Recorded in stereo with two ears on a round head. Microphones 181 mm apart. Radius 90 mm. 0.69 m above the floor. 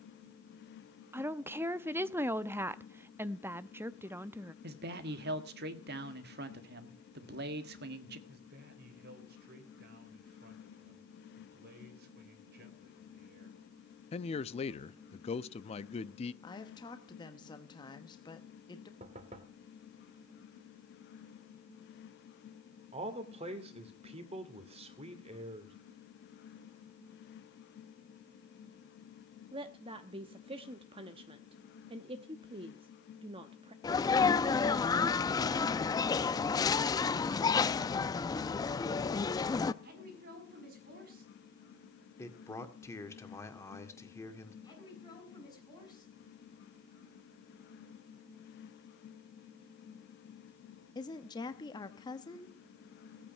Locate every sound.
1.1 s a woman speaking: 10° right (ahead or behind), 0.6 m
4.6 s a man speaking: 55° right (ahead or behind), 1.5 m
8.3 s a man speaking: 50° right (ahead or behind), 3.5 m
14.1 s a man speaking: 30° left (ahead or behind), 0.5 m
16.4 s a woman speaking: 20° left (ahead or behind), 1.1 m
19.0 s knocking: 35° right (ahead or behind), 1.8 m
22.9 s a man speaking: 30° right (ahead or behind), 2 m
29.5 s a woman speaking: 25° right (ahead or behind), 0.8 m
33.8 s a sneeze: 20° left (ahead or behind), 0.5 m
39.8 s a woman speaking: 50° right (ahead or behind), 5.5 m
42.2 s a man speaking: 15° left (ahead or behind), 1.8 m
44.6 s a woman speaking: 20° left (ahead or behind), 8.5 m
51.0 s a woman speaking: 20° left (ahead or behind), 0.9 m